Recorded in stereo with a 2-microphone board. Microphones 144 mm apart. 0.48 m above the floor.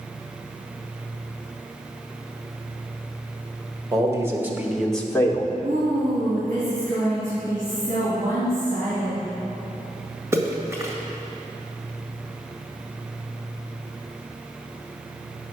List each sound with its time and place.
3.9 s a man speaking: 25° right (ahead or behind), 1.8 m; by 5.5 s 30° left (ahead or behind), 1.1 m
5.6 s a woman speaking: 70° right (ahead or behind), 3.5 m
10.3 s a splash: 20° right (ahead or behind), 1.7 m